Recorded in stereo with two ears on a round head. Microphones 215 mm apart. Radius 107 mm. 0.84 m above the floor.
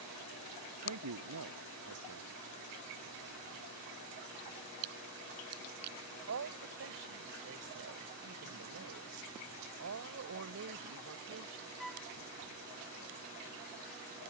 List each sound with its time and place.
0.8 s a man speaking: 80° right
4.8 s a splash: 70° right (ahead or behind)
6.3 s a woman speaking: 60° right (ahead or behind)
11.8 s a flute: centre (ahead or behind)